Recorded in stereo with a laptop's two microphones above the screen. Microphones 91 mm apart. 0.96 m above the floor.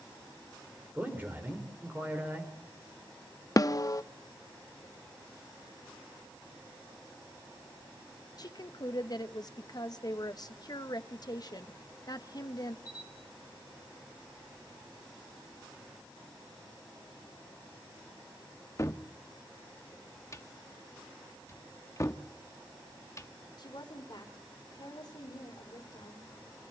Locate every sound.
0.9 s a man speaking: 20° right (ahead or behind), 3 m
3.6 s a snare drum: 40° left (ahead or behind), 0.5 m
8.4 s a woman speaking: 45° left (ahead or behind), 1.0 m
12.8 s a camera shutter: 10° right (ahead or behind), 10 m
18.8 s a cupboard door: 35° left (ahead or behind), 0.7 m
23.6 s a woman speaking: 55° left (ahead or behind), 3.5 m